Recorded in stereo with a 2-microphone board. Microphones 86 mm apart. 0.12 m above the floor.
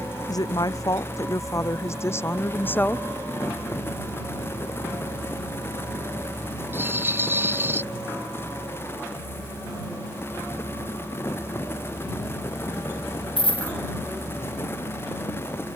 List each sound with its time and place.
0.3 s a woman speaking: 50° left (ahead or behind); by 3.1 s 20° left (ahead or behind)
6.7 s a rattle: 25° right (ahead or behind)
13.4 s a dropped coin: 85° left